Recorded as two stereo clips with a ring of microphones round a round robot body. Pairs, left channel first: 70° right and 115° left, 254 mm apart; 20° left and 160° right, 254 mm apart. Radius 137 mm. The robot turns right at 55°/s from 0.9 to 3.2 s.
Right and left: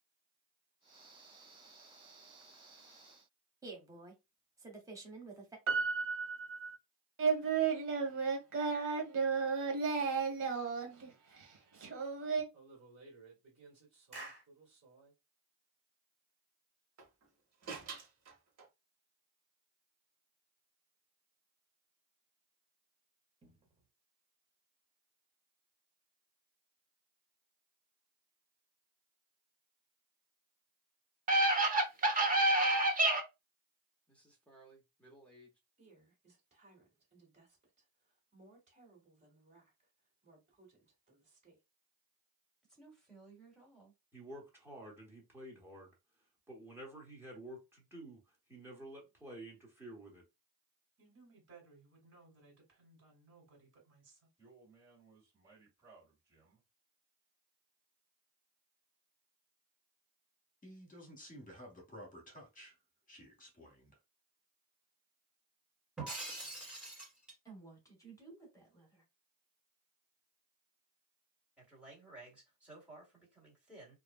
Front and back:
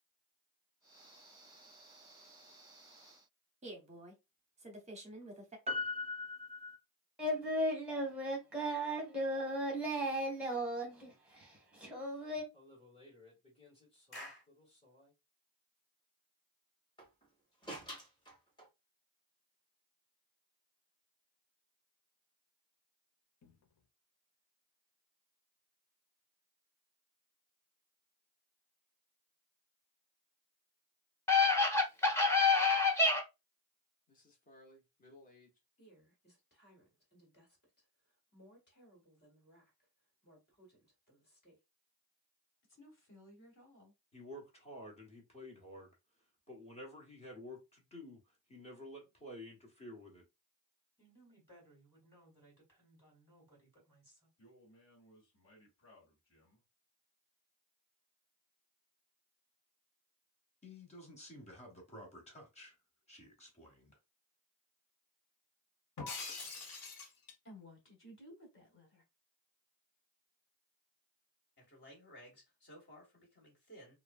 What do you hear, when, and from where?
3.6 s a woman speaking: 175° left, 0.9 m
5.7 s a piano: 135° left, 0.7 m
7.2 s singing: 120° left, 1.0 m
12.5 s a man speaking: 85° left, 1.6 m
14.1 s a clap: 50° left, 1.9 m
17.0 s a door slam: 95° left, 1.2 m
23.4 s a cupboard door: 45° left, 0.6 m
31.3 s a scream: 95° left, 1.0 m
34.1 s a man speaking: 15° left, 0.8 m
35.8 s a woman speaking: 55° left, 1.9 m
42.6 s a woman speaking: 20° left, 1.4 m
44.1 s a man speaking: 45° left, 1.3 m
51.0 s a woman speaking: 100° left, 1.9 m
54.4 s a man speaking: 45° left, 1.7 m
60.6 s a man speaking: 30° right, 1.2 m
66.0 s breaking glass: 25° left, 1.1 m
67.5 s a woman speaking: 5° left, 1.5 m
71.6 s a man speaking: 30° left, 1.6 m